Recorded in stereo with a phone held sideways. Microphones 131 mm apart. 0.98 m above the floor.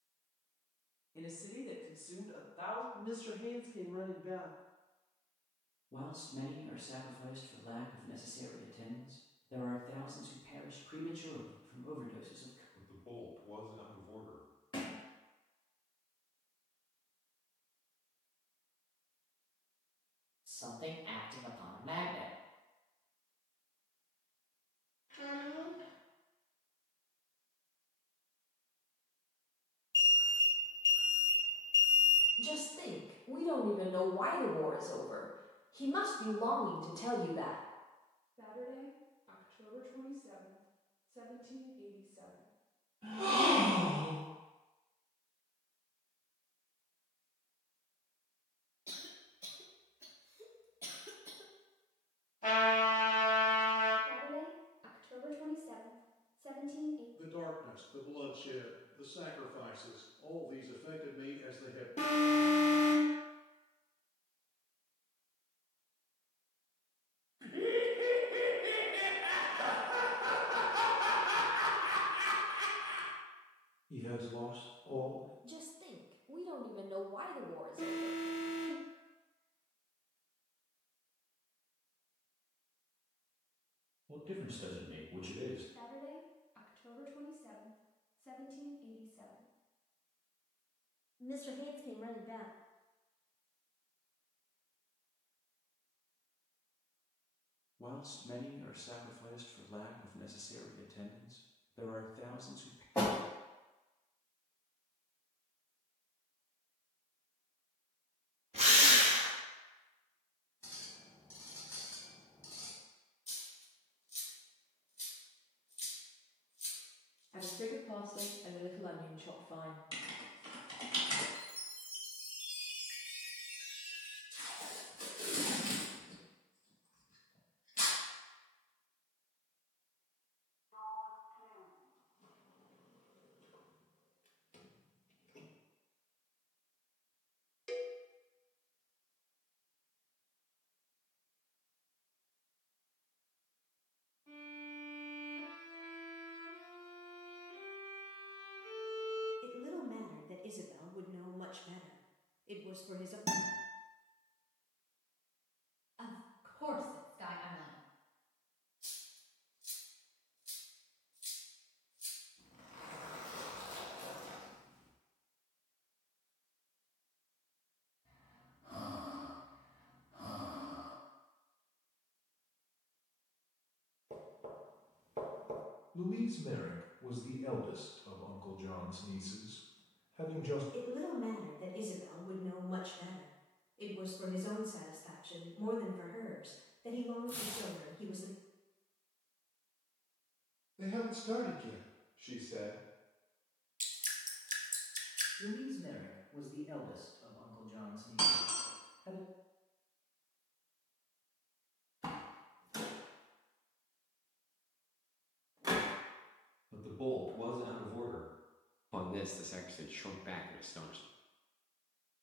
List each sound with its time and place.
1.1 s a woman speaking: 20° left (ahead or behind), 0.7 m; by 2.8 s 55° left (ahead or behind), 1.6 m
2.9 s a woman speaking: 35° right (ahead or behind), 1.7 m
5.9 s a man speaking: 60° left (ahead or behind), 1.1 m
12.7 s a man speaking: 65° left (ahead or behind), 1.7 m
14.7 s a thud: 35° left (ahead or behind), 0.9 m
20.5 s a man speaking: 40° right (ahead or behind), 1.0 m
25.1 s a child speaking: 75° left (ahead or behind), 1.0 m
29.9 s an alarm: 25° left (ahead or behind), 0.6 m
32.4 s a woman speaking: 30° left (ahead or behind), 1.0 m
38.4 s a woman speaking: 45° right (ahead or behind), 1.5 m
43.0 s a gasp: 50° right (ahead or behind), 1.6 m
48.9 s a cough: 20° right (ahead or behind), 0.7 m
52.4 s a trumpet: 85° left, 1.2 m
54.1 s a woman speaking: 35° right (ahead or behind), 0.7 m
57.2 s a man speaking: 40° left (ahead or behind), 0.9 m
62.0 s an alarm: 60° left (ahead or behind), 1.0 m
67.4 s laughter: 30° right (ahead or behind), 0.6 m
73.9 s a man speaking: 65° left (ahead or behind), 0.9 m
75.4 s a woman speaking: 40° right (ahead or behind), 0.5 m
77.8 s an alarm: 55° left (ahead or behind), 1.8 m
84.1 s a man speaking: 50° right (ahead or behind), 0.8 m
85.7 s a woman speaking: 10° left (ahead or behind), 1.2 m
91.2 s a woman speaking: 20° left (ahead or behind), 0.6 m
97.8 s a man speaking: 25° left (ahead or behind), 0.7 m
103.0 s a door slam: 15° left (ahead or behind), 1.1 m
108.5 s a drill: 50° right (ahead or behind), 0.8 m
110.6 s a clink: 20° left (ahead or behind), 1.1 m
113.3 s a dropped coin: 55° left (ahead or behind), 0.9 m
117.3 s a woman speaking: 55° left (ahead or behind), 1.1 m
119.9 s writing: 35° right (ahead or behind), 1.1 m
121.3 s a chime: 15° right (ahead or behind), 0.8 m
124.3 s tape being pulled: 80° left, 1.2 m
130.7 s a sliding door: 70° left (ahead or behind), 0.6 m
137.7 s a cowbell: 5° left (ahead or behind), 0.5 m
144.3 s a violin: 35° right (ahead or behind), 1.7 m
149.4 s a woman speaking: 65° right (ahead or behind), 0.6 m
153.3 s a guitar: 55° right (ahead or behind), 0.5 m
156.0 s a woman speaking: 50° right (ahead or behind), 1.6 m
158.8 s a dropped coin: 65° left (ahead or behind), 1.2 m
162.4 s a zipper: 80° left, 0.7 m
168.1 s breathing: 45° left (ahead or behind), 1.1 m
174.1 s knocking: 65° right (ahead or behind), 0.5 m
175.9 s a man speaking: 55° left (ahead or behind), 1.0 m
180.7 s a woman speaking: 40° left (ahead or behind), 1.3 m
187.3 s tearing paper: 15° left (ahead or behind), 0.6 m
190.8 s a man speaking: 40° right (ahead or behind), 1.3 m
193.8 s dripping: 85° right, 0.5 m
195.4 s a man speaking: 25° left (ahead or behind), 2.0 m
198.2 s breaking glass: 40° left (ahead or behind), 1.1 m
202.0 s a door slam: 25° right (ahead or behind), 0.5 m
206.7 s a man speaking: 60° right (ahead or behind), 1.3 m
208.9 s a man speaking: 10° left (ahead or behind), 0.5 m